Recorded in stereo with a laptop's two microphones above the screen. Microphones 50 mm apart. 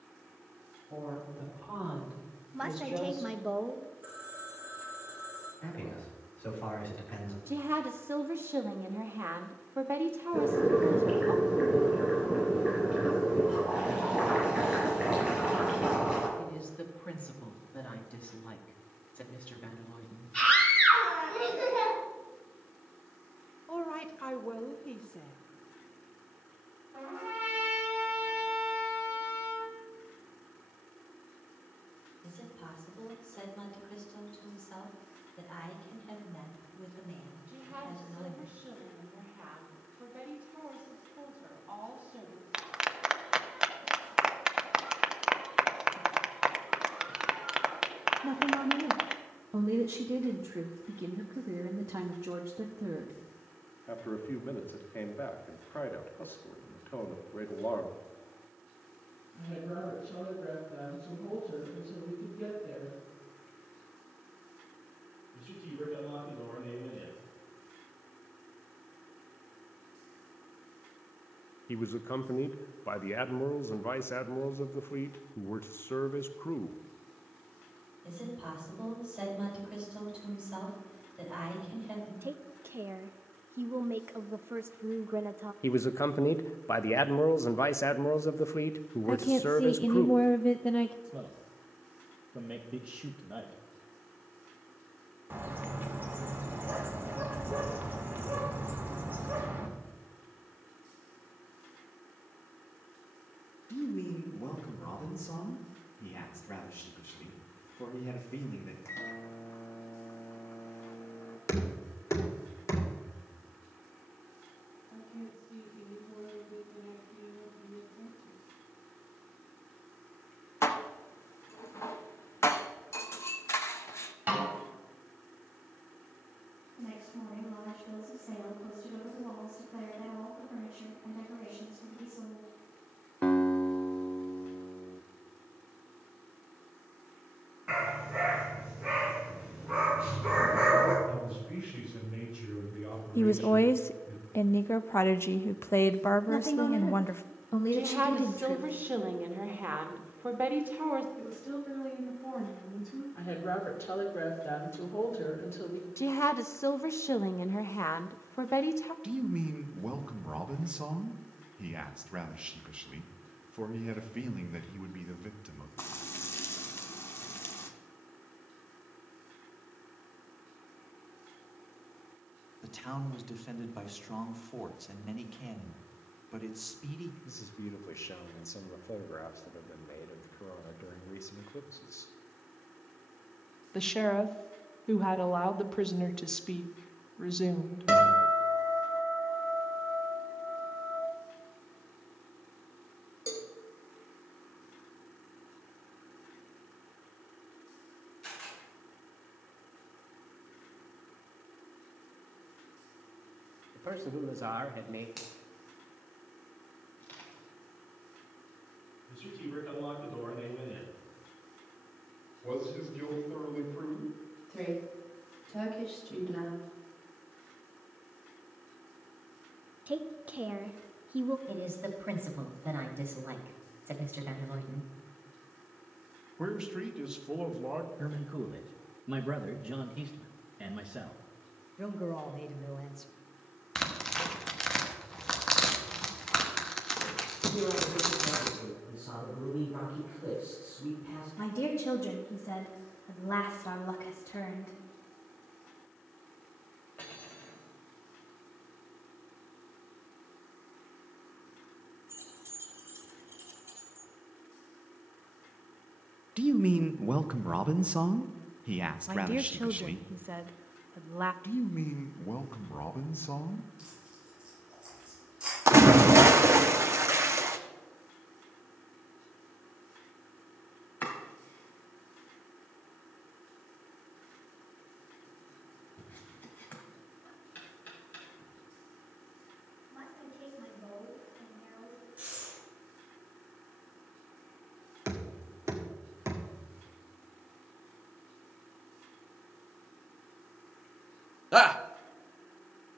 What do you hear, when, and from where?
0.9 s a woman speaking: 35° right (ahead or behind), 3.5 m; by 3.4 s centre (ahead or behind), 3.5 m
2.5 s a woman speaking: 15° right (ahead or behind), 0.8 m
4.0 s a phone ringing: 35° right (ahead or behind), 3.5 m
5.6 s a man speaking: 35° left (ahead or behind), 3 m
7.5 s a woman speaking: 55° right (ahead or behind), 1.5 m
10.3 s boiling: 15° right (ahead or behind), 7 m
16.4 s a woman speaking: 30° left (ahead or behind), 1.3 m
20.3 s a scream: 25° left (ahead or behind), 6.5 m
23.7 s a woman speaking: 20° left (ahead or behind), 0.7 m
26.9 s a trumpet: 30° right (ahead or behind), 4 m
32.2 s a woman speaking: 25° left (ahead or behind), 3 m
37.5 s a woman speaking: 30° right (ahead or behind), 2.5 m
42.5 s a clap: 15° right (ahead or behind), 0.8 m
48.2 s a woman speaking: 75° right (ahead or behind), 1.1 m
53.9 s a man speaking: 40° left (ahead or behind), 1.5 m
59.3 s a woman speaking: 20° left (ahead or behind), 7 m
65.3 s a man speaking: 5° left (ahead or behind), 6.5 m
71.7 s a man speaking: 50° left (ahead or behind), 0.6 m
78.0 s a woman speaking: 15° right (ahead or behind), 5 m
82.2 s a woman speaking: 50° right (ahead or behind), 0.5 m
85.6 s a man speaking: 70° left (ahead or behind), 0.6 m
89.1 s a woman speaking: 25° left (ahead or behind), 0.5 m
91.0 s a man speaking: 30° right (ahead or behind), 1.0 m
95.3 s a bird: 45° right (ahead or behind), 1.7 m
103.7 s a man speaking: 50° left (ahead or behind), 1.9 m
108.8 s a microwave: 60° left (ahead or behind), 0.9 m
111.5 s knocking: 80° left, 2.0 m
114.9 s a woman speaking: 5° left (ahead or behind), 5 m
120.6 s dishes clattering: 65° left (ahead or behind), 0.9 m
124.3 s a snare drum: 35° right (ahead or behind), 3.5 m
126.8 s a woman speaking: centre (ahead or behind), 5 m
133.2 s a guitar: 25° left (ahead or behind), 0.8 m
137.7 s a dog barking: 15° right (ahead or behind), 3.5 m
141.0 s a man speaking: 15° right (ahead or behind), 5.5 m
143.2 s a woman speaking: 55° left (ahead or behind), 0.6 m
146.3 s a woman speaking: 70° left (ahead or behind), 1.1 m
147.7 s a woman speaking: 40° right (ahead or behind), 1.6 m
151.2 s a woman speaking: 5° left (ahead or behind), 4.5 m
153.2 s a woman speaking: 60° left (ahead or behind), 2.5 m
156.0 s a woman speaking: 70° left (ahead or behind), 0.6 m
159.0 s a man speaking: 20° right (ahead or behind), 0.8 m
165.8 s frying: 55° left (ahead or behind), 0.7 m
172.6 s a man speaking: centre (ahead or behind), 1.3 m
177.2 s a man speaking: 75° left (ahead or behind), 1.0 m
183.7 s a woman speaking: 10° left (ahead or behind), 0.9 m
187.9 s a guitar: 20° right (ahead or behind), 2.5 m
193.3 s a cowbell: 75° left (ahead or behind), 1.5 m
198.2 s a camera shutter: 10° left (ahead or behind), 5 m
203.8 s a man speaking: 80° right, 1.1 m
205.2 s a finger snap: centre (ahead or behind), 2 m
207.0 s crushing: 40° left (ahead or behind), 2.5 m
209.1 s a man speaking: 20° left (ahead or behind), 7 m
212.4 s a man speaking: 10° right (ahead or behind), 6 m
214.5 s a woman speaking: 5° left (ahead or behind), 4.5 m
219.9 s a woman speaking: 30° right (ahead or behind), 0.6 m
221.5 s a woman speaking: 50° right (ahead or behind), 2 m
226.4 s a man speaking: 15° right (ahead or behind), 1.0 m
228.0 s a man speaking: 25° right (ahead or behind), 1.1 m
231.8 s a man speaking: 10° left (ahead or behind), 0.8 m
233.8 s tearing paper: 15° left (ahead or behind), 0.9 m
237.5 s a man speaking: 25° right (ahead or behind), 4.5 m
241.4 s a woman speaking: 65° left (ahead or behind), 1.6 m
247.0 s cutlery clinking: 35° left (ahead or behind), 2.5 m
252.1 s keys jangling: 60° right (ahead or behind), 2.5 m
256.4 s a man speaking: 25° right (ahead or behind), 0.7 m
259.1 s a woman speaking: 45° right (ahead or behind), 0.5 m
261.4 s a man speaking: 45° left (ahead or behind), 0.8 m
263.8 s tearing paper: 15° right (ahead or behind), 5.5 m
265.7 s a splash: 65° right (ahead or behind), 0.9 m
271.0 s chopping: 40° left (ahead or behind), 1.8 m
276.0 s knocking: 35° left (ahead or behind), 2.5 m
279.9 s a woman speaking: 30° right (ahead or behind), 4 m
282.2 s breathing: 25° right (ahead or behind), 4.5 m
285.1 s knocking: 70° right (ahead or behind), 1.2 m
291.5 s a shout: 15° right (ahead or behind), 0.5 m